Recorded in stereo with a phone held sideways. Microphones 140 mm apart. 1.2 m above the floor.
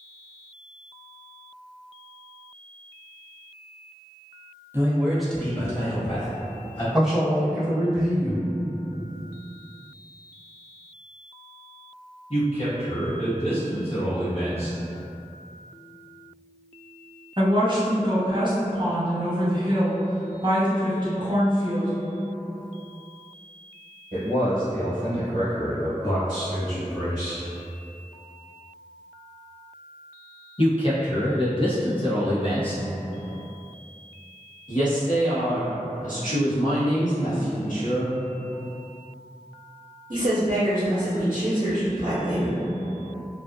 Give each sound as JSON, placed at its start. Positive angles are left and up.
{"t": 4.7, "sound": "a man speaking", "side_deg": -15, "distance_m": 0.7}
{"t": 6.9, "sound": "a man speaking", "side_deg": -5, "distance_m": 1.0}
{"t": 12.3, "sound": "a man speaking", "side_deg": 45, "distance_m": 1.1}
{"t": 17.4, "sound": "a woman speaking", "side_deg": -35, "distance_m": 1.0}
{"t": 24.1, "sound": "a man speaking", "side_deg": -75, "distance_m": 0.8}
{"t": 26.0, "sound": "a man speaking", "side_deg": 30, "distance_m": 1.0}
{"t": 30.6, "sound": "a man speaking", "side_deg": 40, "distance_m": 0.8}
{"t": 34.7, "sound": "a woman speaking", "side_deg": 70, "distance_m": 1.1}
{"t": 40.1, "sound": "a woman speaking", "side_deg": -65, "distance_m": 0.7}